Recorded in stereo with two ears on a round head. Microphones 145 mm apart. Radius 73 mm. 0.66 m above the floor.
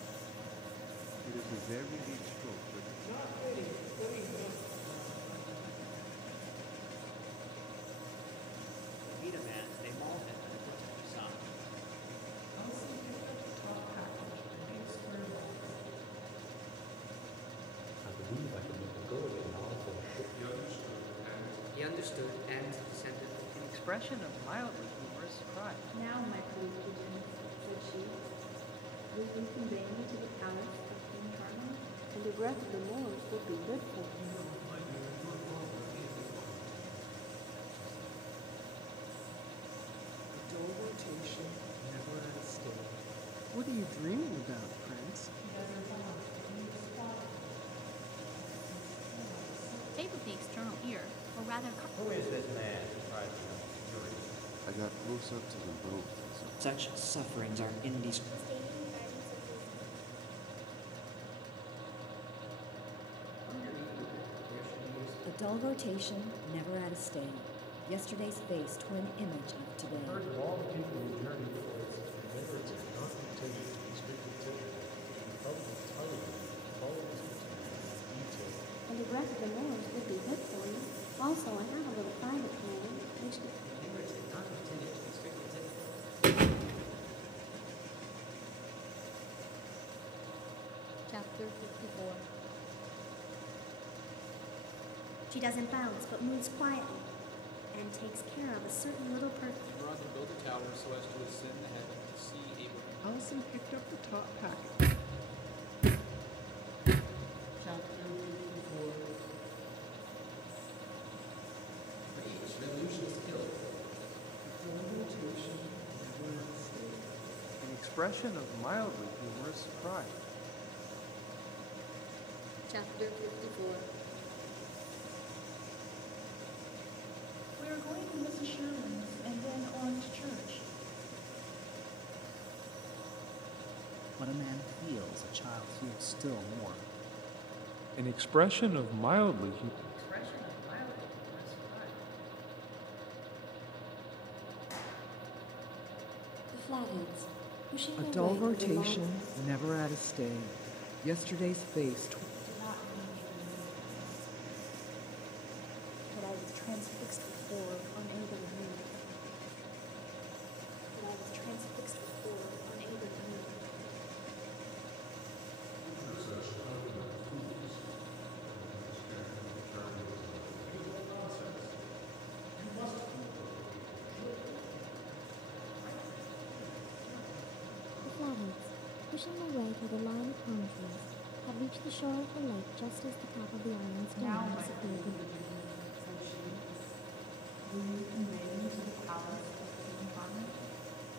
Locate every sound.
1.2 s a man speaking: 10° right (ahead or behind), 0.8 m
3.0 s a woman speaking: 45° left (ahead or behind), 2.5 m
8.9 s a man speaking: 55° left (ahead or behind), 2 m
12.6 s a woman speaking: 65° left (ahead or behind), 5.5 m
18.0 s a man speaking: 5° left (ahead or behind), 2.5 m
20.3 s a man speaking: 80° left, 8.5 m
21.8 s a man speaking: 65° left (ahead or behind), 2.5 m
23.6 s a man speaking: 5° left (ahead or behind), 1.4 m
25.9 s a woman speaking: 65° right (ahead or behind), 1.7 m
32.1 s a woman speaking: 20° right (ahead or behind), 1.4 m
34.2 s a man speaking: centre (ahead or behind), 6.5 m
40.3 s a woman speaking: 65° right (ahead or behind), 1.8 m
43.5 s a woman speaking: 20° right (ahead or behind), 0.8 m
45.4 s a woman speaking: 30° left (ahead or behind), 3.5 m
49.9 s a woman speaking: 5° left (ahead or behind), 1.2 m
52.0 s a man speaking: 15° left (ahead or behind), 3.5 m
54.7 s a man speaking: 25° right (ahead or behind), 1.0 m
56.6 s a man speaking: 40° right (ahead or behind), 1.7 m
58.3 s a woman speaking: 40° right (ahead or behind), 2.5 m
63.5 s a man speaking: 20° left (ahead or behind), 9.5 m
65.2 s a woman speaking: 40° left (ahead or behind), 1.1 m
69.9 s a man speaking: 15° left (ahead or behind), 4 m
72.1 s a man speaking: 30° left (ahead or behind), 2.5 m
78.9 s a woman speaking: 25° left (ahead or behind), 1.8 m
83.6 s a man speaking: centre (ahead or behind), 6.5 m
86.2 s a thud: 50° right (ahead or behind), 0.8 m
91.1 s a woman speaking: 10° left (ahead or behind), 0.7 m
95.3 s a woman speaking: 50° left (ahead or behind), 1.7 m
99.6 s a man speaking: 35° left (ahead or behind), 2 m
103.0 s a woman speaking: 50° left (ahead or behind), 1.0 m
104.8 s a thud: 55° right (ahead or behind), 0.5 m
107.6 s a woman speaking: 10° right (ahead or behind), 4.5 m
112.2 s a man speaking: 80° left, 6 m
114.4 s a woman speaking: 65° right (ahead or behind), 8.5 m
117.6 s a man speaking: 20° left (ahead or behind), 1.2 m
122.7 s a woman speaking: 65° right (ahead or behind), 1.5 m
127.6 s a woman speaking: 5° left (ahead or behind), 3.5 m
134.2 s a man speaking: 30° right (ahead or behind), 0.7 m
138.0 s a man speaking: 35° right (ahead or behind), 0.6 m
139.8 s a man speaking: 80° left, 4.5 m
144.7 s a gunshot: 15° left (ahead or behind), 2.5 m
146.5 s a woman speaking: 30° left (ahead or behind), 2 m
148.0 s a woman speaking: 10° left (ahead or behind), 0.6 m
152.3 s a woman speaking: 40° left (ahead or behind), 4.5 m
156.2 s a woman speaking: 20° left (ahead or behind), 1.2 m
161.0 s a woman speaking: 50° left (ahead or behind), 1.9 m
165.8 s a man speaking: 35° left (ahead or behind), 9.5 m
170.7 s a man speaking: 55° left (ahead or behind), 9.5 m
174.2 s a woman speaking: 75° left (ahead or behind), 3.5 m
178.1 s a woman speaking: 25° left (ahead or behind), 0.5 m
184.2 s a woman speaking: 15° right (ahead or behind), 5 m